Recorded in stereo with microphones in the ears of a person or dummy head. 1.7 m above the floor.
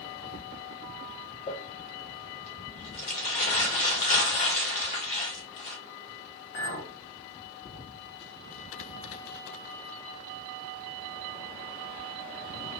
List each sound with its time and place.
1.5 s crumpling: 40° left (ahead or behind), 1.4 m
6.5 s a clink: 45° left (ahead or behind), 1.0 m